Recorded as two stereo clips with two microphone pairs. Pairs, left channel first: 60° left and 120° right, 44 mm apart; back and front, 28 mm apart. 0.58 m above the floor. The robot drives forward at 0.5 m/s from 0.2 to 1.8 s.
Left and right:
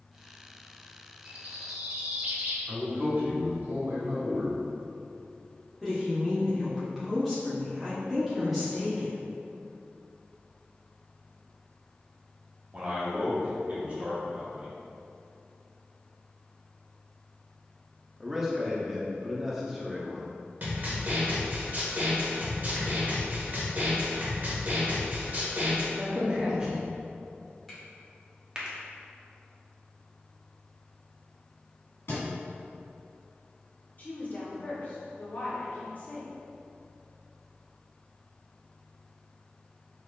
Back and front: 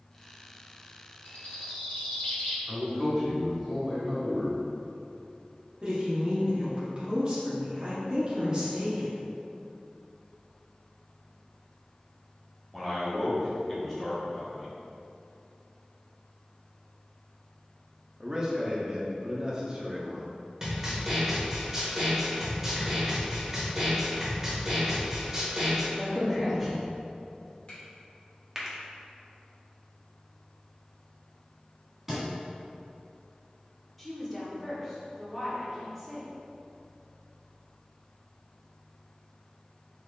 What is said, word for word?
But if you mean that you'll propose for me, I think you're mistaken. When I awoke, it was dark about me. A risk, I admit, but a necessary one. Let them have it. She was down first, though why, I can't say.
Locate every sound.
1.2 s a bird: straight behind, 1.4 m
2.7 s a man speaking: 95° right, 1.9 m
5.8 s a woman speaking: 35° right, 0.8 m
12.7 s a man speaking: 125° right, 1.0 m
18.2 s a man speaking: 45° right, 0.7 m
20.6 s a snare drum: 75° right, 0.9 m
26.0 s a crack: 80° right, 0.8 m
27.7 s a finger snap: 145° left, 1.6 m
32.1 s a thud: 80° left, 1.7 m
34.0 s a woman speaking: 95° left, 1.1 m